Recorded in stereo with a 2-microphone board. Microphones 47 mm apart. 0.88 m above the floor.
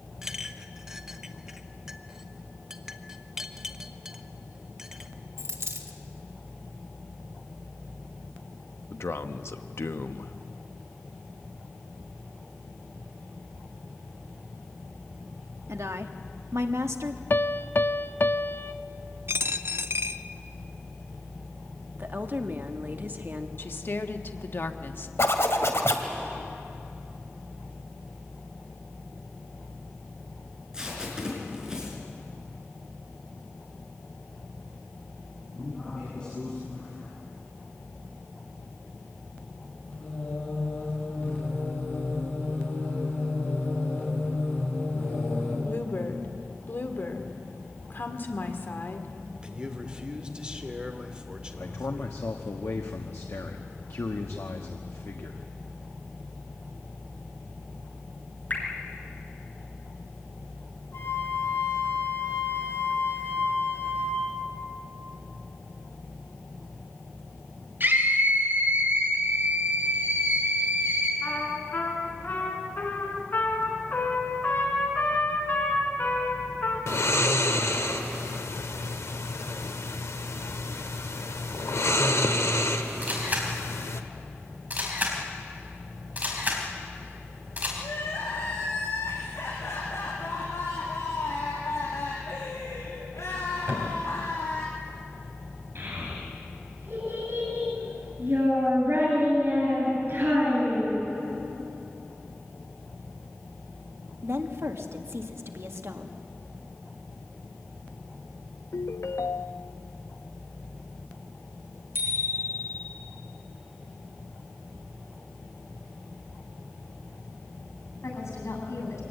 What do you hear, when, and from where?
0.2 s a clink: 10° right (ahead or behind), 1.0 m
5.4 s a dropped coin: 80° right, 2 m
8.9 s a man speaking: 65° left (ahead or behind), 1.0 m
15.7 s a woman speaking: 70° right (ahead or behind), 1.4 m
17.3 s a piano: 45° left (ahead or behind), 0.5 m
19.3 s a dropped coin: 60° right (ahead or behind), 0.8 m
22.0 s a woman speaking: 45° right (ahead or behind), 1.5 m
23.6 s a woman speaking: 50° left (ahead or behind), 1.3 m
25.2 s a zipper: 65° left (ahead or behind), 1.8 m
30.7 s tape being pulled: 15° right (ahead or behind), 6 m
35.5 s a man speaking: 20° left (ahead or behind), 9 m
39.9 s singing: 30° left (ahead or behind), 8 m
45.6 s a woman speaking: 45° left (ahead or behind), 2 m
49.4 s a man speaking: 20° right (ahead or behind), 2 m
51.6 s a man speaking: 70° left (ahead or behind), 1.4 m
58.5 s dripping: 35° left (ahead or behind), 4 m
60.9 s a flute: 65° left (ahead or behind), 5.5 m
67.8 s a scream: 45° right (ahead or behind), 5 m
71.2 s a trumpet: 40° left (ahead or behind), 3 m
76.9 s snoring: 70° left (ahead or behind), 1.3 m
83.0 s a camera shutter: 35° right (ahead or behind), 3.5 m
87.8 s crying: 80° left, 10 m
93.7 s a thud: 50° right (ahead or behind), 3 m
95.8 s a child speaking: 50° right (ahead or behind), 9 m
104.2 s a woman speaking: 60° right (ahead or behind), 1.8 m
108.7 s a ringtone: 75° left (ahead or behind), 0.6 m
112.0 s a bicycle bell: 55° right (ahead or behind), 7.5 m
118.0 s a woman speaking: 80° left, 8.5 m